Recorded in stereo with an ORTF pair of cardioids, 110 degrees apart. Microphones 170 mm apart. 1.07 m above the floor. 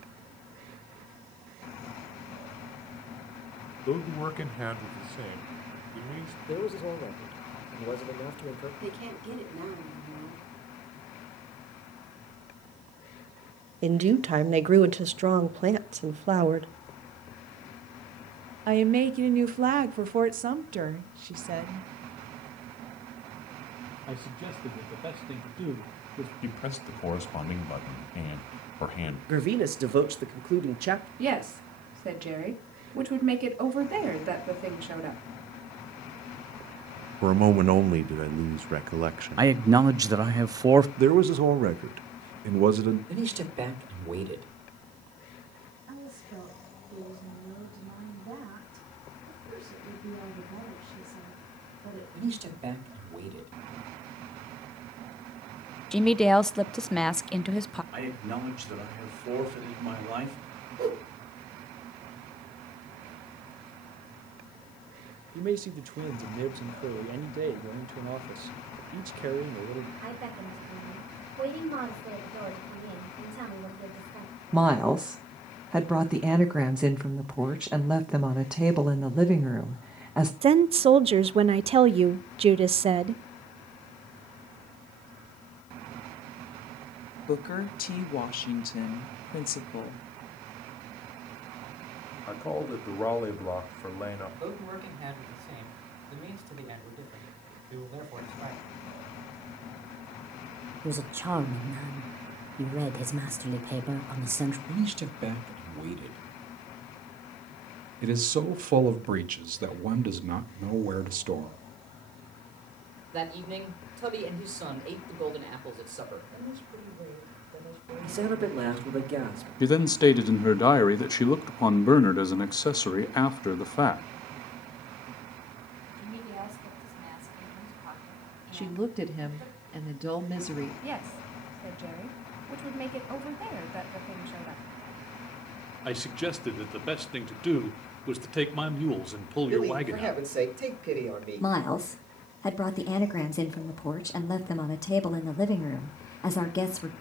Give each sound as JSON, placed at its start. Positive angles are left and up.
{"t": 3.9, "sound": "a man speaking", "azimuth_deg": 45, "distance_m": 0.7}
{"t": 6.5, "sound": "a man speaking", "azimuth_deg": 35, "distance_m": 1.2}
{"t": 8.8, "sound": "a woman speaking", "azimuth_deg": -45, "distance_m": 6.0}
{"t": 13.8, "sound": "a woman speaking", "azimuth_deg": -45, "distance_m": 0.9}
{"t": 18.7, "sound": "a woman speaking", "azimuth_deg": -55, "distance_m": 1.0}
{"t": 24.1, "sound": "a man speaking", "azimuth_deg": -30, "distance_m": 1.3}
{"t": 26.4, "sound": "a man speaking", "azimuth_deg": 45, "distance_m": 1.4}
{"t": 29.3, "sound": "a man speaking", "azimuth_deg": -70, "distance_m": 0.7}
{"t": 31.2, "sound": "a woman speaking", "azimuth_deg": -60, "distance_m": 2.5}
{"t": 37.2, "sound": "a man speaking", "azimuth_deg": -55, "distance_m": 0.5}
{"t": 39.4, "sound": "a man speaking", "azimuth_deg": -20, "distance_m": 0.5}
{"t": 41.0, "sound": "a man speaking", "azimuth_deg": -65, "distance_m": 0.6}
{"t": 43.1, "sound": "a man speaking", "azimuth_deg": -40, "distance_m": 3.0}
{"t": 45.9, "sound": "a woman speaking", "azimuth_deg": -65, "distance_m": 5.5}
{"t": 52.1, "sound": "a man speaking", "azimuth_deg": -40, "distance_m": 3.0}
{"t": 55.9, "sound": "a woman speaking", "azimuth_deg": 5, "distance_m": 0.5}
{"t": 57.9, "sound": "a man speaking", "azimuth_deg": -70, "distance_m": 3.0}
{"t": 60.8, "sound": "a whoosh", "azimuth_deg": -65, "distance_m": 5.5}
{"t": 65.3, "sound": "a man speaking", "azimuth_deg": -55, "distance_m": 0.8}
{"t": 70.0, "sound": "a woman speaking", "azimuth_deg": -60, "distance_m": 3.5}
{"t": 74.5, "sound": "a woman speaking", "azimuth_deg": -5, "distance_m": 0.8}
{"t": 80.4, "sound": "a woman speaking", "azimuth_deg": -35, "distance_m": 0.5}
{"t": 87.3, "sound": "a woman speaking", "azimuth_deg": 60, "distance_m": 1.0}
{"t": 92.3, "sound": "a man speaking", "azimuth_deg": 15, "distance_m": 1.4}
{"t": 94.4, "sound": "a man speaking", "azimuth_deg": -40, "distance_m": 3.5}
{"t": 100.8, "sound": "a woman speaking", "azimuth_deg": -15, "distance_m": 1.2}
{"t": 104.7, "sound": "a man speaking", "azimuth_deg": -40, "distance_m": 1.7}
{"t": 108.0, "sound": "a man speaking", "azimuth_deg": -55, "distance_m": 1.2}
{"t": 113.1, "sound": "a man speaking", "azimuth_deg": -50, "distance_m": 4.0}
{"t": 116.3, "sound": "a woman speaking", "azimuth_deg": -55, "distance_m": 5.5}
{"t": 118.0, "sound": "a man speaking", "azimuth_deg": -65, "distance_m": 3.0}
{"t": 119.6, "sound": "a man speaking", "azimuth_deg": 25, "distance_m": 0.8}
{"t": 126.0, "sound": "a woman speaking", "azimuth_deg": -65, "distance_m": 5.5}
{"t": 128.5, "sound": "a woman speaking", "azimuth_deg": -10, "distance_m": 1.1}
{"t": 130.8, "sound": "a woman speaking", "azimuth_deg": -15, "distance_m": 1.9}
{"t": 135.8, "sound": "a man speaking", "azimuth_deg": -5, "distance_m": 1.3}
{"t": 139.5, "sound": "a man speaking", "azimuth_deg": -60, "distance_m": 3.0}
{"t": 141.4, "sound": "a woman speaking", "azimuth_deg": 20, "distance_m": 1.0}